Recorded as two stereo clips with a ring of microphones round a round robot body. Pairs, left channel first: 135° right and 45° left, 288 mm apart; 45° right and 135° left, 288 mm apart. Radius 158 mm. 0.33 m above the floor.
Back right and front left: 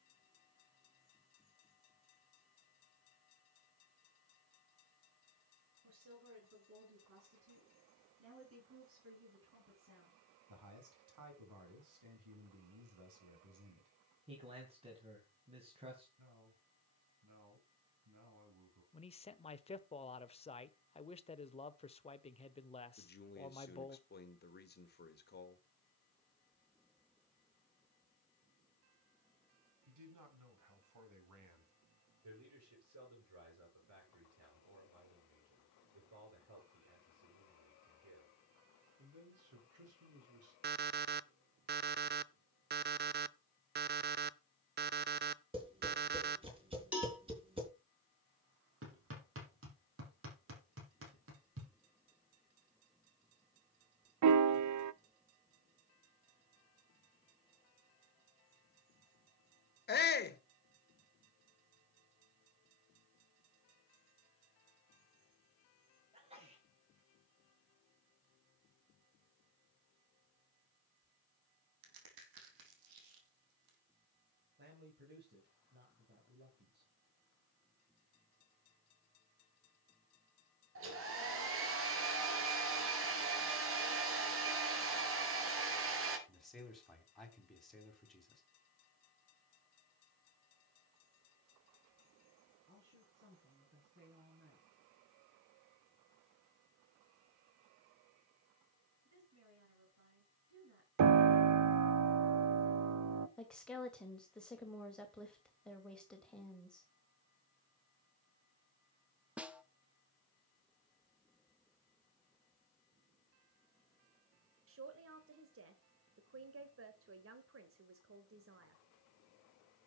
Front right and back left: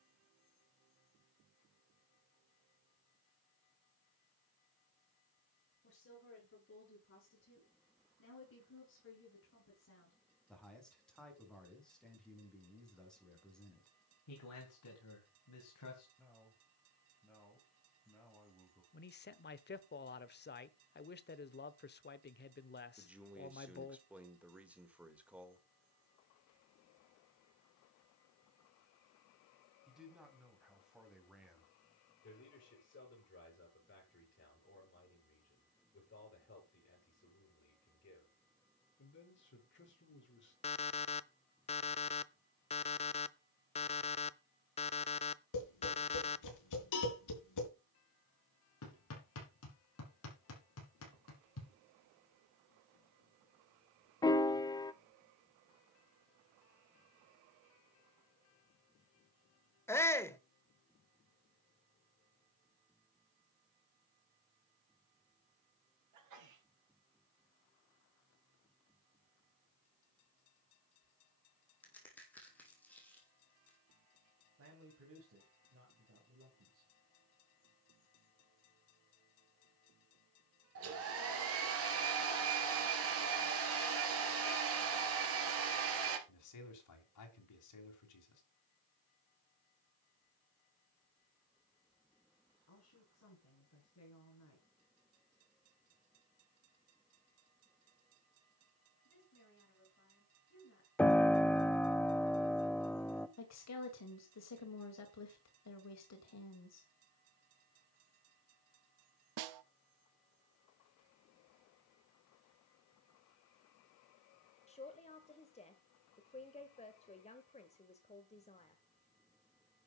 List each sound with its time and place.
5.8 s a woman speaking: 5° left, 7 m; by 10.2 s straight ahead, 4.5 m
10.5 s a man speaking: 40° left, 4 m
14.3 s a man speaking: 25° right, 3 m
16.2 s a man speaking: 40° left, 3 m
18.9 s a man speaking: 75° right, 1.0 m
23.0 s a man speaking: 145° right, 1.7 m
29.9 s a man speaking: 45° left, 3 m
32.2 s a man speaking: 10° left, 7.5 m
39.0 s a man speaking: 5° left, 7 m
40.6 s an alarm clock: 10° left, 0.5 m
45.5 s tapping: 25° right, 4.5 m
46.9 s a cowbell: 40° right, 3.5 m
48.8 s hammering: straight ahead, 5 m
54.2 s a piano: 30° left, 0.5 m
59.9 s a shout: 120° right, 1.4 m
66.1 s a sneeze: 115° left, 4.5 m
71.8 s a crack: 40° left, 3.5 m
74.6 s a man speaking: 100° left, 3 m
80.8 s a hair dryer: 90° left, 2.5 m
86.3 s a man speaking: 45° right, 3 m
92.7 s a woman speaking: 5° right, 5.5 m
99.0 s a woman speaking: 5° left, 7.5 m
101.0 s a piano: 40° left, 0.8 m
103.4 s a woman speaking: 50° right, 2.5 m
109.4 s a snare drum: 130° left, 0.7 m
114.7 s a man speaking: 20° left, 1.4 m